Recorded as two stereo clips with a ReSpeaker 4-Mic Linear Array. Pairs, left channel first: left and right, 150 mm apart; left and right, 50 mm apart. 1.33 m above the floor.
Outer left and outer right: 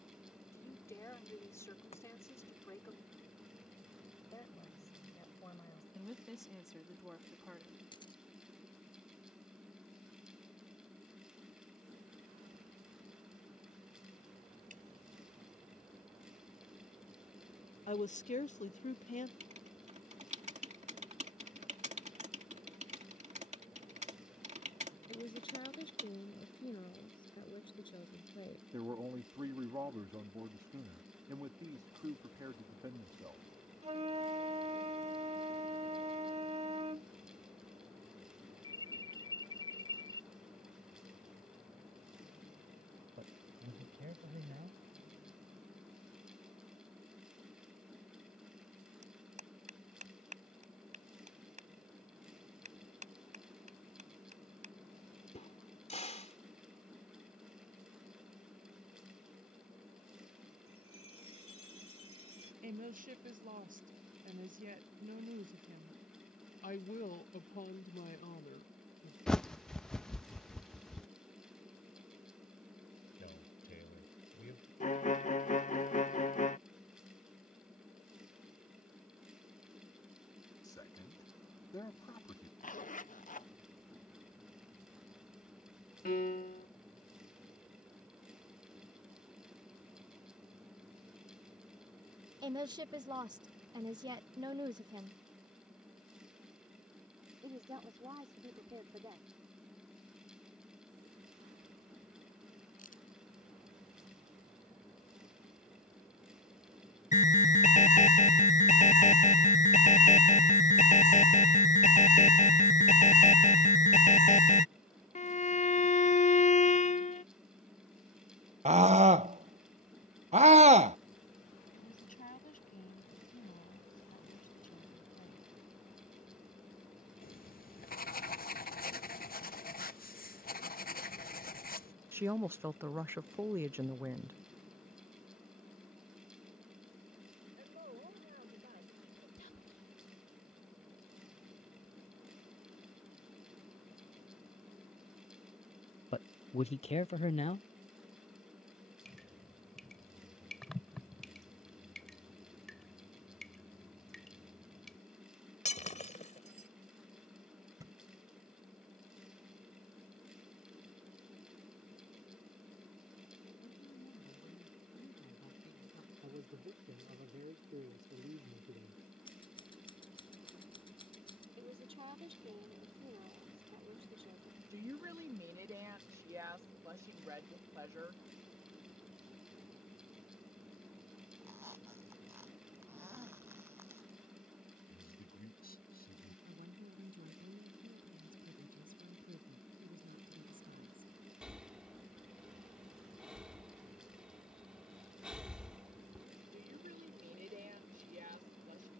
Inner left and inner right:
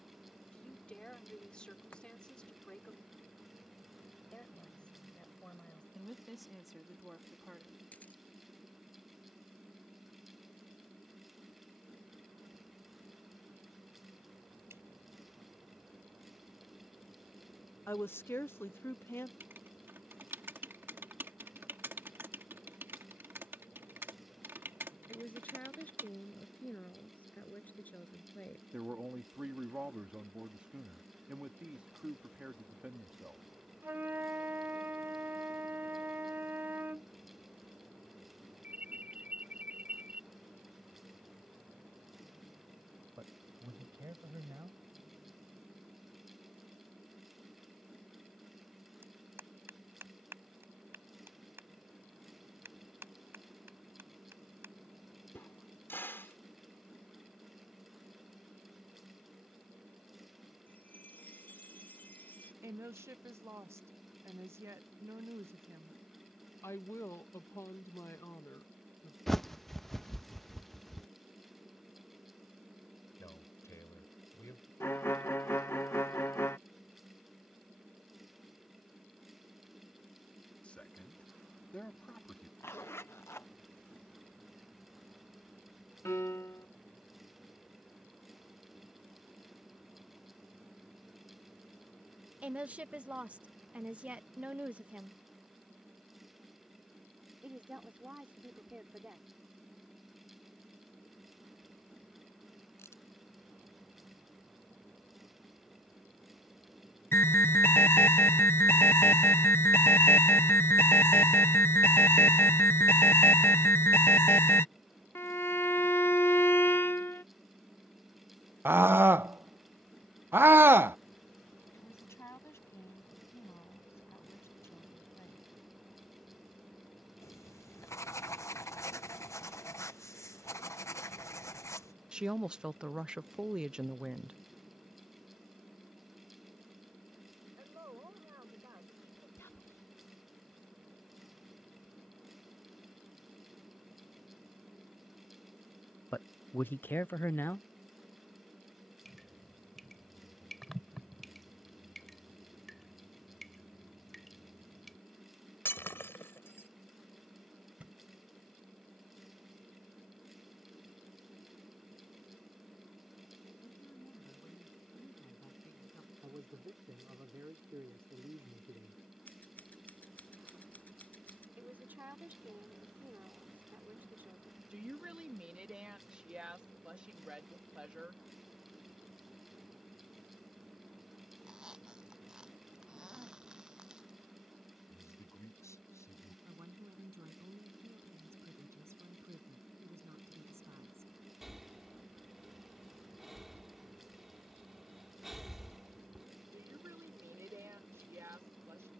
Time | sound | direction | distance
0.5 | a woman speaking | 20° left (ahead or behind) | ?
1.9 | chopping | 45° left (ahead or behind) | ?
4.2 | a woman speaking | 20° left (ahead or behind) | ?
6.0 | a woman speaking | centre (ahead or behind) | ?
7.9 | a camera shutter | 30° left (ahead or behind) | ?
14.7 | dripping | 65° right (ahead or behind) | ?
17.9 | a woman speaking | 55° left (ahead or behind) | ?
19.4 | writing | 50° right (ahead or behind) | ?
25.1 | a woman speaking | 35° left (ahead or behind) | ?
28.7 | a man speaking | 25° right (ahead or behind) | ?
33.8 | a flute | 45° right (ahead or behind) | ?
38.6 | an alarm | 30° right (ahead or behind) | ?
43.2 | a man speaking | 75° right (ahead or behind) | ?
49.0 | a clap | 55° right (ahead or behind) | ?
55.3 | a crack | 50° left (ahead or behind) | ?
60.7 | a chime | 45° left (ahead or behind) | ?
62.6 | a woman speaking | 65° right (ahead or behind) | ?
66.6 | a woman speaking | 65° left (ahead or behind) | ?
69.3 | a bird | 5° left (ahead or behind) | ?
73.2 | a man speaking | 85° left | ?
74.8 | a violin | 55° left (ahead or behind) | ?
80.6 | a man speaking | 25° left (ahead or behind) | ?
82.6 | a zipper | 60° left (ahead or behind) | ?
86.0 | a piano | 75° left (ahead or behind) | ?
92.4 | a woman speaking | 30° right (ahead or behind) | ?
97.4 | a woman speaking | 25° right (ahead or behind) | ?
102.8 | a crack | 65° left (ahead or behind) | ?
107.1 | an alarm | 55° left (ahead or behind) | ?
115.2 | a violin | 50° left (ahead or behind) | ?
118.7 | a scream | 50° right (ahead or behind) | ?
121.7 | a woman speaking | 65° left (ahead or behind) | ?
127.2 | writing | 85° left | ?
132.1 | a woman speaking | 15° right (ahead or behind) | ?
137.6 | a woman speaking | 75° right (ahead or behind) | ?
139.4 | whispering | 70° left (ahead or behind) | ?
146.1 | a man speaking | 45° left (ahead or behind) | ?
149.1 | dripping | 5° left (ahead or behind) | ?
155.7 | breaking glass | 55° left (ahead or behind) | ?
157.8 | a thud | 25° right (ahead or behind) | ?
163.6 | a man speaking | 40° left (ahead or behind) | ?
166.2 | a man speaking | 60° right (ahead or behind) | ?
169.3 | scissors | 35° left (ahead or behind) | ?
171.6 | a woman speaking | 40° right (ahead or behind) | ?
174.7 | a woman speaking | 20° right (ahead or behind) | ?
181.4 | a squeak | 15° right (ahead or behind) | ?
184.9 | a man speaking | 85° left | ?
186.4 | a woman speaking | 70° right (ahead or behind) | ?
191.4 | breathing | 5° right (ahead or behind) | ?
196.5 | a woman speaking | 65° right (ahead or behind) | ?